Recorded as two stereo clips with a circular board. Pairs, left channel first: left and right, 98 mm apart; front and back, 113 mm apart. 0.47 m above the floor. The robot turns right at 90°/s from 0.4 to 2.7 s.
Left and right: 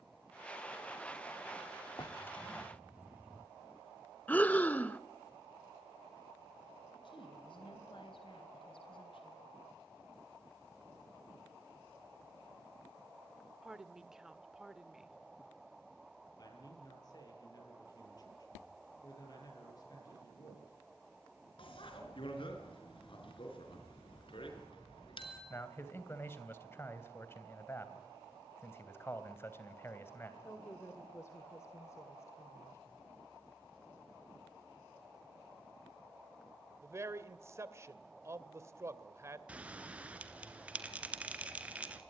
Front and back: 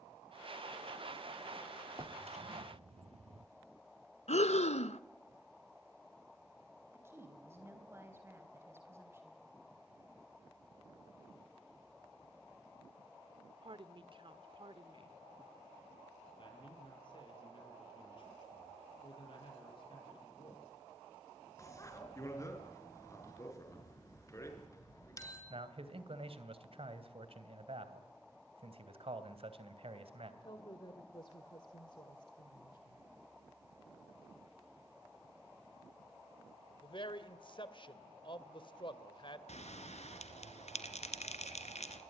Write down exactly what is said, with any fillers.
Pardon me, Count, pardon me. I need not say you never refused, whether I had expected you would. You want to do it? I'll go for it. Ready? Now, his inclination was to try his fortune in a battle, since he was called in such an imperious manner. Tell her that it was her husband's last time. The very inception of the struggle had...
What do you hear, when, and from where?
2.0 s a drawer: 130° left, 0.9 m; by 3.5 s 165° right, 0.9 m
4.3 s breathing: 15° left, 0.6 m
6.9 s a woman speaking: 115° left, 3.5 m
13.6 s a woman speaking: 175° right, 1.1 m
16.4 s a man speaking: 40° left, 9.5 m
21.6 s a bicycle bell: 60° left, 4.5 m
25.5 s a man speaking: 155° left, 2.5 m
30.4 s a woman speaking: 35° left, 1.6 m
36.8 s a man speaking: 35° right, 2.0 m
39.5 s a bell: 15° right, 2.5 m